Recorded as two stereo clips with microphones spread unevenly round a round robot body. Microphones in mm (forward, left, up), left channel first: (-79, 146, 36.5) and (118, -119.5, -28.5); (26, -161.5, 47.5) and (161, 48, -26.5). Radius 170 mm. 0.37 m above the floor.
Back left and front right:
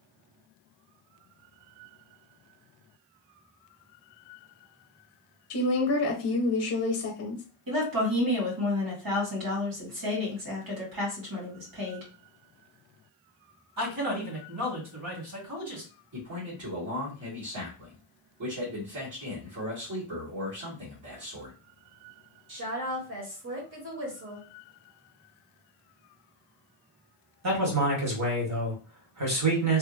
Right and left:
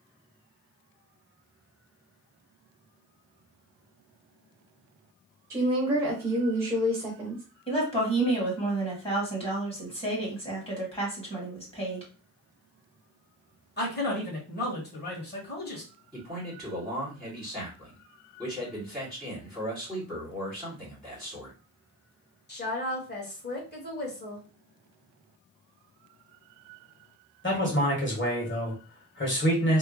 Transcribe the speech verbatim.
She lingered a few leisurely seconds. He left Bohemia with more than a thousand dollars in savings after their passage money was paid. I cannot even acknowledge the right of psychologist. He pointed to a long, heavy sapling, which had been fetched in for a sleeper or something of that sort. Shot off as slick as a whistle. That was Monica's way, though. Her sweetness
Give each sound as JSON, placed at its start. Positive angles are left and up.
{"t": 5.5, "sound": "a woman speaking", "azimuth_deg": 100, "distance_m": 0.9}
{"t": 7.7, "sound": "a woman speaking", "azimuth_deg": -50, "distance_m": 2.5}
{"t": 13.8, "sound": "a man speaking", "azimuth_deg": -65, "distance_m": 1.7}
{"t": 16.1, "sound": "a man speaking", "azimuth_deg": -25, "distance_m": 2.5}
{"t": 22.5, "sound": "a woman speaking", "azimuth_deg": -70, "distance_m": 1.6}
{"t": 27.4, "sound": "a man speaking", "azimuth_deg": -75, "distance_m": 2.0}